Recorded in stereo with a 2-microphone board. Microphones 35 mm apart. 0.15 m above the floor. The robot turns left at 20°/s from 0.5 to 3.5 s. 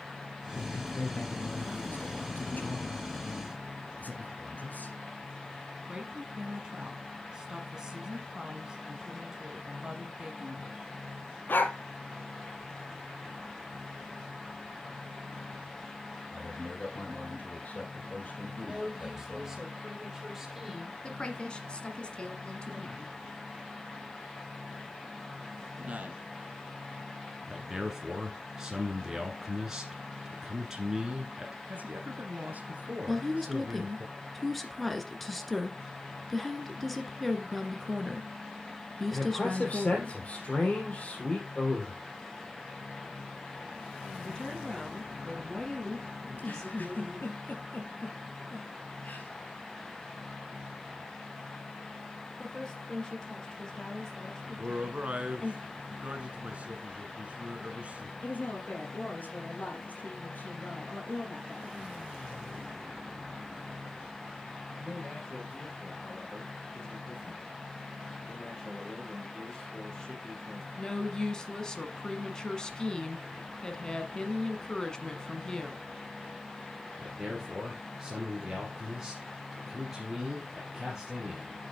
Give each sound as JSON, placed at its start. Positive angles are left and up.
{"t": 0.6, "sound": "a man speaking", "azimuth_deg": 130, "distance_m": 2.5}
{"t": 5.9, "sound": "a woman speaking", "side_deg": -20, "distance_m": 1.5}
{"t": 11.5, "sound": "a dog barking", "side_deg": 80, "distance_m": 1.1}
{"t": 16.3, "sound": "a man speaking", "side_deg": 50, "distance_m": 5.5}
{"t": 18.6, "sound": "a woman speaking", "side_deg": -5, "distance_m": 5.0}
{"t": 21.0, "sound": "a woman speaking", "side_deg": 30, "distance_m": 1.5}
{"t": 25.8, "sound": "a man speaking", "side_deg": -45, "distance_m": 1.6}
{"t": 27.5, "sound": "a man speaking", "side_deg": -15, "distance_m": 1.6}
{"t": 31.7, "sound": "a man speaking", "side_deg": -55, "distance_m": 1.8}
{"t": 33.1, "sound": "a woman speaking", "side_deg": 0, "distance_m": 1.6}
{"t": 39.1, "sound": "a man speaking", "side_deg": 40, "distance_m": 4.5}
{"t": 44.2, "sound": "a woman speaking", "side_deg": 20, "distance_m": 4.0}
{"t": 46.2, "sound": "a giggle", "side_deg": 65, "distance_m": 2.0}
{"t": 52.4, "sound": "a woman speaking", "side_deg": 20, "distance_m": 3.5}
{"t": 54.6, "sound": "a man speaking", "side_deg": -40, "distance_m": 1.7}
{"t": 58.2, "sound": "a woman speaking", "side_deg": 60, "distance_m": 4.5}
{"t": 64.8, "sound": "a man speaking", "side_deg": 15, "distance_m": 4.5}
{"t": 70.8, "sound": "a woman speaking", "side_deg": 20, "distance_m": 1.3}
{"t": 77.0, "sound": "a man speaking", "side_deg": -15, "distance_m": 3.0}